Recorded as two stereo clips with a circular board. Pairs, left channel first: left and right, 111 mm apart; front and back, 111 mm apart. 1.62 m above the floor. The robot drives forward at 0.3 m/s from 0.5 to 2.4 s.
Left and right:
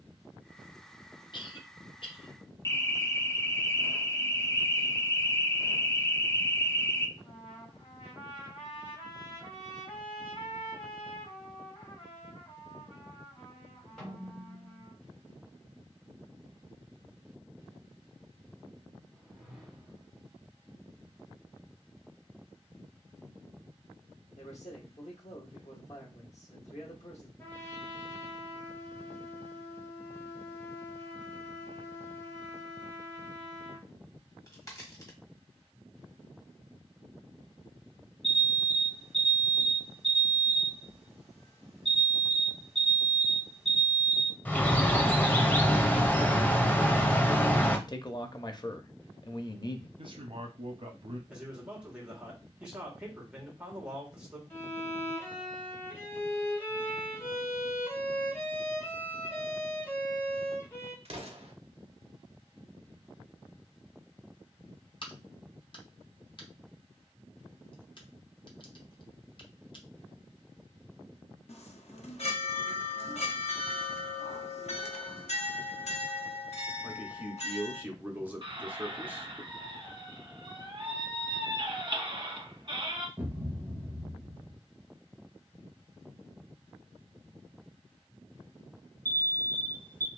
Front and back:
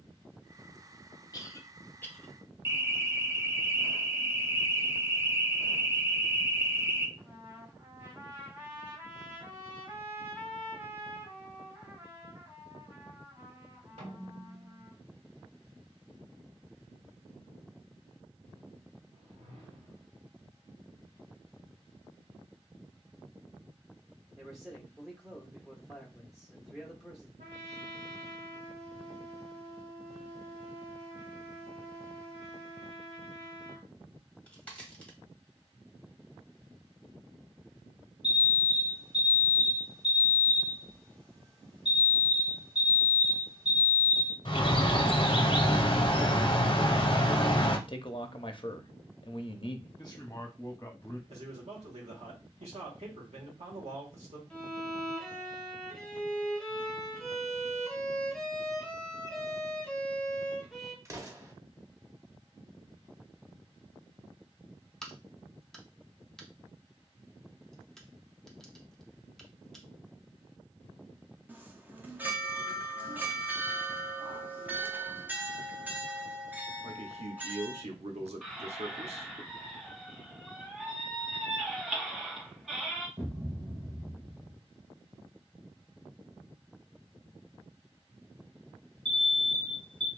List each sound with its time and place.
1.3 s a cough: 50° left, 0.8 m; by 2.3 s 75° left, 0.7 m
2.6 s an alarm: 130° left, 0.5 m
7.2 s a trumpet: 120° left, 2.5 m
14.0 s a snare drum: 175° left, 2 m
19.1 s a whoosh: 175° right, 1.4 m
24.4 s a man speaking: 90° left, 1.0 m
27.4 s a trumpet: 165° left, 1.2 m
34.1 s a crack: 65° left, 1.6 m
38.2 s an alarm: straight behind, 2 m
44.5 s a bird: 20° left, 0.5 m
47.9 s a man speaking: 40° left, 0.5 m
50.0 s a man speaking: 65° right, 0.5 m
51.3 s a man speaking: 170° right, 1.7 m
54.5 s a violin: 70° left, 0.9 m
61.0 s an explosion: 120° right, 0.9 m
65.0 s a crack: 85° left, 0.8 m
71.5 s a chime: 105° left, 0.6 m
76.8 s a man speaking: 165° right, 0.8 m
78.4 s a squeak: 95° right, 1.1 m
83.2 s a thud: 120° right, 0.9 m
89.0 s an alarm: 50° left, 0.8 m